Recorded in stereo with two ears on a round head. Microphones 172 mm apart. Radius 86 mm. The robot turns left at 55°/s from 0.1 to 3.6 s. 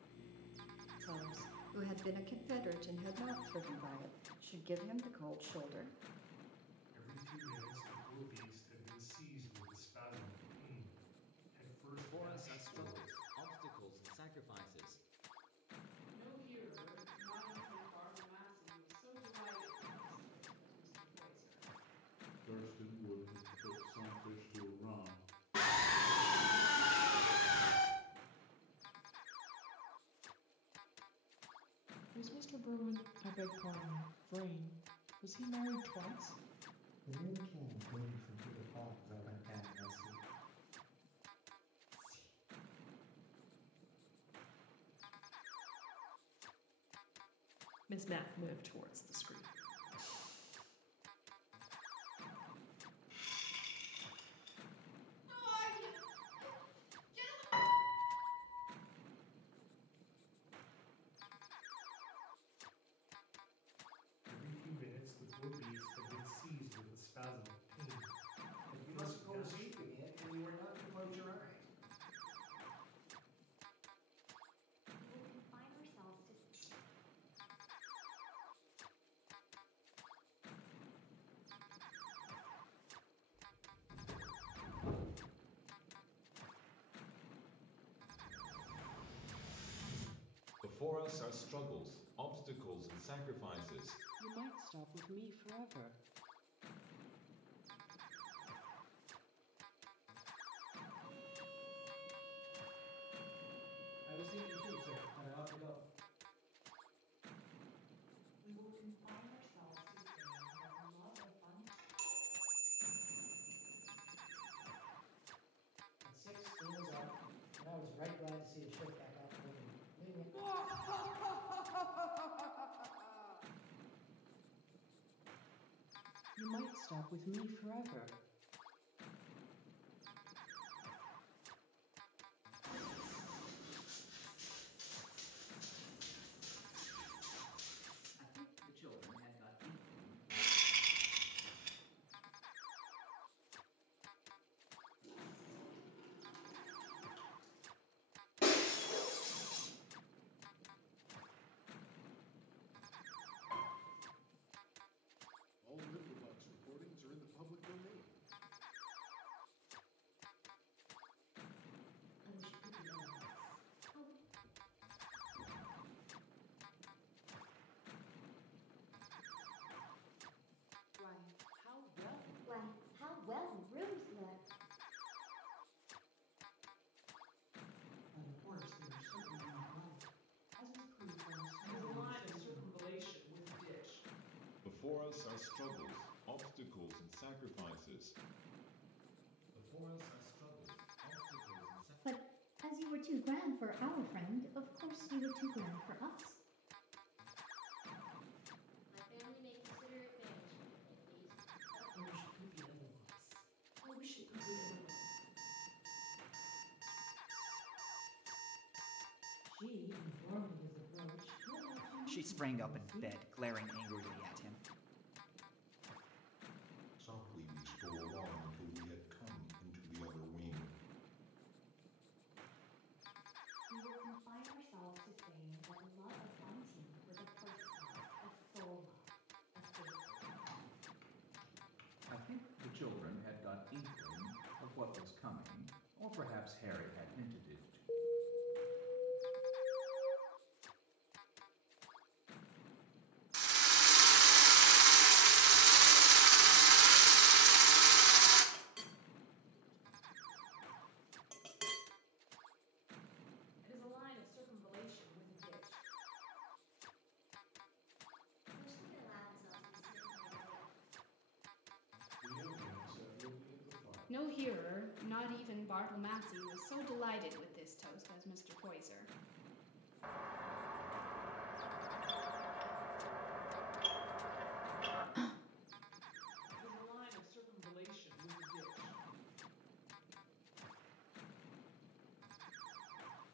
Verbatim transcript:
Charles, who had been a Confederate and had not stricken by it, should give him the cold shoulder? Every few minutes, the poor beast had been seized with a spasm of pain. Head first Forests dashed are forward. struggles, obstacles, and sacrifices. No hearer, not even of Barbara Massey, was so delighted with this story as the voicer. Thurston would have put some fish to a run, Was Mister Bruin, I beg pardon, Vrain, was he married twice? Vem can människor tycker hatar varandra. See. Miss Mapp moved towards the screen. Every few minutes, the poor beast had been seized with a spasm of pain. Head You must first have gone to dashed sleep forward. again, and you were not to close your eyes. We will confine ourselves to Before us are struggles, obstacles, and sacrifices. You might stop with me forever. I was thinking too, sir, that I ought to go. we will confine ourselves to saying that the love of fun At six, steam was up, and I was right glad to see the ship back out moving, leaving it. You might stop with me forever. I think the children had got inkling. All LibriVox recordings are in the public domain. I wish it could be otherwise. How Why, how well. Why, how well the rooms look. By the horse, they are certainly not light, as was proved by the It is a small line of circumvallation with a ditch. Before us are struggles, obstacles, and sacrifices. Before us are struggles, obstacles, and sacrifices. But as you were too grand for our friend, of course you were too grand for us. My family may consider it banishment, if they please. But I wish it could be otherwise. I wish it could be otherwise. She, informed of his approach, went out to meet She sprang up in bed, glaring angrily at him. Softly we stole along until we had come into the other wing. We will confine ourselves to saying that the love of Bunty was a first love, a soul love, a faithful love. I think the children had got inkling of what was coming, or perhaps Harry had hinted it to It is a line of circumvallation with a ditch. No children allow themselves to be smitten by a veil. The young man sat looking at the fire. No hearer, not even Bartle Massey, was so delighted with this toast as Mister Poyser. It is a line of circumvallation with a ditch.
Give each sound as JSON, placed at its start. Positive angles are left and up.
{"t": 1.0, "sound": "a woman speaking", "azimuth_deg": -25, "distance_m": 0.9}
{"t": 6.9, "sound": "a man speaking", "side_deg": 55, "distance_m": 3.0}
{"t": 12.0, "sound": "a man speaking", "side_deg": 65, "distance_m": 0.9}
{"t": 16.1, "sound": "a woman speaking", "side_deg": -35, "distance_m": 4.0}
{"t": 22.5, "sound": "a man speaking", "side_deg": 60, "distance_m": 1.2}
{"t": 25.5, "sound": "a scream", "side_deg": 75, "distance_m": 1.2}
{"t": 32.1, "sound": "a woman speaking", "side_deg": 35, "distance_m": 1.0}
{"t": 37.1, "sound": "a man speaking", "side_deg": 5, "distance_m": 3.0}
{"t": 42.0, "sound": "whispering", "side_deg": 45, "distance_m": 4.0}
{"t": 47.9, "sound": "a woman speaking", "side_deg": 40, "distance_m": 0.8}
{"t": 50.0, "sound": "frying", "side_deg": 25, "distance_m": 5.0}
{"t": 53.1, "sound": "a whoosh", "side_deg": 75, "distance_m": 2.0}
{"t": 55.3, "sound": "a shout", "side_deg": 70, "distance_m": 3.5}
{"t": 57.5, "sound": "a piano", "side_deg": 30, "distance_m": 3.0}
{"t": 64.3, "sound": "a man speaking", "side_deg": 10, "distance_m": 1.9}
{"t": 68.8, "sound": "a man speaking", "side_deg": -15, "distance_m": 4.5}
{"t": 75.0, "sound": "a woman speaking", "side_deg": 5, "distance_m": 2.5}
{"t": 76.5, "sound": "keys jangling", "side_deg": -10, "distance_m": 1.9}
{"t": 83.3, "sound": "breathing", "side_deg": 65, "distance_m": 2.5}
{"t": 88.1, "sound": "an explosion", "side_deg": 25, "distance_m": 4.5}
{"t": 90.6, "sound": "a man speaking", "side_deg": 5, "distance_m": 1.6}
{"t": 94.2, "sound": "a woman speaking", "side_deg": -25, "distance_m": 0.6}
{"t": 101.0, "sound": "a violin", "side_deg": -55, "distance_m": 1.2}
{"t": 104.1, "sound": "a man speaking", "side_deg": 10, "distance_m": 5.0}
{"t": 108.4, "sound": "a woman speaking", "side_deg": -45, "distance_m": 5.0}
{"t": 111.7, "sound": "a chime", "side_deg": -65, "distance_m": 2.5}
{"t": 116.0, "sound": "a man speaking", "side_deg": 35, "distance_m": 2.0}
{"t": 120.3, "sound": "laughter", "side_deg": 15, "distance_m": 0.5}
{"t": 126.4, "sound": "a woman speaking", "side_deg": 15, "distance_m": 1.0}
{"t": 132.6, "sound": "running footsteps", "side_deg": 60, "distance_m": 5.0}
{"t": 138.2, "sound": "a man speaking", "side_deg": 65, "distance_m": 4.5}
{"t": 140.3, "sound": "a whoosh", "side_deg": -45, "distance_m": 1.0}
{"t": 145.0, "sound": "a splash", "side_deg": 30, "distance_m": 4.0}
{"t": 148.4, "sound": "breaking glass", "side_deg": 55, "distance_m": 5.0}
{"t": 153.5, "sound": "a piano", "side_deg": 55, "distance_m": 2.5}
{"t": 155.6, "sound": "a man speaking", "side_deg": 10, "distance_m": 1.1}
{"t": 162.2, "sound": "a woman speaking", "side_deg": 70, "distance_m": 3.0}
{"t": 164.2, "sound": "breathing", "side_deg": -30, "distance_m": 1.4}
{"t": 171.0, "sound": "a woman speaking", "side_deg": 60, "distance_m": 1.0}
{"t": 172.5, "sound": "a woman speaking", "side_deg": -20, "distance_m": 1.2}
{"t": 178.1, "sound": "a woman speaking", "side_deg": -45, "distance_m": 3.5}
{"t": 181.6, "sound": "a woman speaking", "side_deg": 70, "distance_m": 4.0}
{"t": 184.7, "sound": "a man speaking", "side_deg": 35, "distance_m": 1.0}
{"t": 189.6, "sound": "a man speaking", "side_deg": -75, "distance_m": 2.5}
{"t": 192.1, "sound": "a woman speaking", "side_deg": -35, "distance_m": 0.8}
{"t": 198.9, "sound": "a woman speaking", "side_deg": 65, "distance_m": 5.5}
{"t": 201.9, "sound": "a woman speaking", "side_deg": -50, "distance_m": 4.0}
{"t": 204.4, "sound": "an alarm clock", "side_deg": -65, "distance_m": 1.0}
{"t": 209.5, "sound": "a woman speaking", "side_deg": 60, "distance_m": 1.6}
{"t": 212.1, "sound": "a man speaking", "side_deg": 0, "distance_m": 0.5}
{"t": 217.0, "sound": "a man speaking", "side_deg": 0, "distance_m": 2.5}
{"t": 223.7, "sound": "a woman speaking", "side_deg": 5, "distance_m": 2.5}
{"t": 230.5, "sound": "typing on a keyboard", "side_deg": 55, "distance_m": 1.7}
{"t": 232.1, "sound": "a man speaking", "side_deg": -70, "distance_m": 0.8}
{"t": 237.9, "sound": "an alarm", "side_deg": 25, "distance_m": 0.8}
{"t": 243.3, "sound": "a drill", "side_deg": -60, "distance_m": 0.7}
{"t": 248.5, "sound": "a clink", "side_deg": -5, "distance_m": 0.8}
{"t": 253.6, "sound": "a woman speaking", "side_deg": 15, "distance_m": 1.7}
{"t": 258.6, "sound": "a woman speaking", "side_deg": 50, "distance_m": 4.5}
{"t": 262.2, "sound": "a man speaking", "side_deg": 25, "distance_m": 5.0}
{"t": 264.1, "sound": "a woman speaking", "side_deg": 30, "distance_m": 1.2}
{"t": 270.0, "sound": "a doorbell", "side_deg": -10, "distance_m": 0.9}
{"t": 275.1, "sound": "a gasp", "side_deg": 0, "distance_m": 0.6}
{"t": 276.6, "sound": "a woman speaking", "side_deg": 40, "distance_m": 1.8}